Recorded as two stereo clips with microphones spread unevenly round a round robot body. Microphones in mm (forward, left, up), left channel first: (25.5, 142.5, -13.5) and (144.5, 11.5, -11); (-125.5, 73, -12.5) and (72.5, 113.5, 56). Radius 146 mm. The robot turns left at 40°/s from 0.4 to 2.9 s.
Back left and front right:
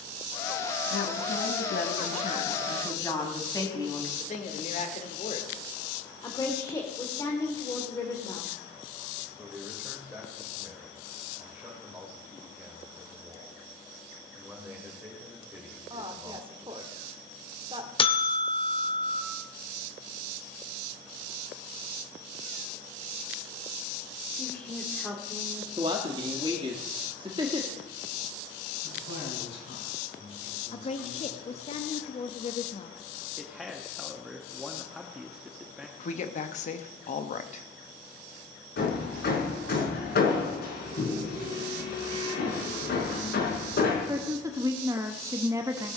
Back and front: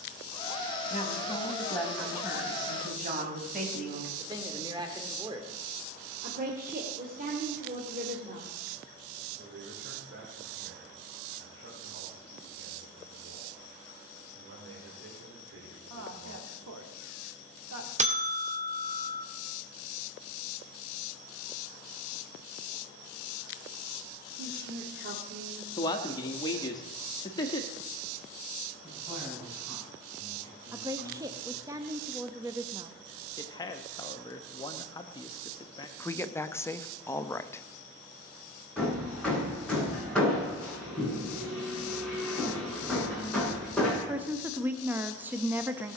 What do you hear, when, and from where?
0.9 s a woman speaking: 140° left, 4.5 m; by 4.1 s 60° left, 4.5 m
4.2 s a man speaking: 85° left, 2 m
6.2 s a woman speaking: 65° left, 2.5 m
9.4 s a man speaking: 30° left, 3.5 m
15.9 s a woman speaking: 15° left, 2.5 m
18.0 s a buzzer: 70° left, 2 m
24.4 s a woman speaking: 50° left, 2.5 m
25.8 s a man speaking: 115° right, 1.2 m
28.8 s a man speaking: 115° left, 8.5 m
30.7 s a woman speaking: 100° left, 0.9 m
33.4 s a man speaking: 135° right, 0.7 m
36.0 s a woman speaking: 150° left, 0.8 m
38.8 s hammering: 105° left, 7 m
44.1 s a woman speaking: 105° right, 0.7 m